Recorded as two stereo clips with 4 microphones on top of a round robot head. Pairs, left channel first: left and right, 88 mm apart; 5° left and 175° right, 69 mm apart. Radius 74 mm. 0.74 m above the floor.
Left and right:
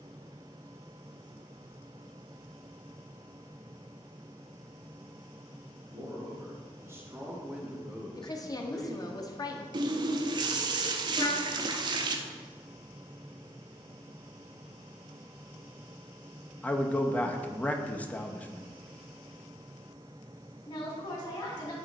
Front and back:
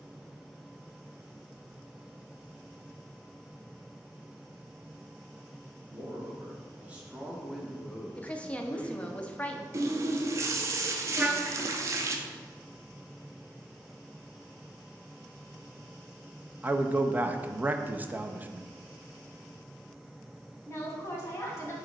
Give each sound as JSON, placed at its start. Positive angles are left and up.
{"t": 5.9, "sound": "a man speaking", "azimuth_deg": -130, "distance_m": 1.8}
{"t": 8.2, "sound": "a woman speaking", "azimuth_deg": 70, "distance_m": 0.9}
{"t": 9.7, "sound": "a running tap", "azimuth_deg": -125, "distance_m": 0.5}
{"t": 11.2, "sound": "a trumpet", "azimuth_deg": 125, "distance_m": 0.7}
{"t": 16.6, "sound": "a man speaking", "azimuth_deg": 150, "distance_m": 0.6}
{"t": 20.6, "sound": "a woman speaking", "azimuth_deg": 60, "distance_m": 2.5}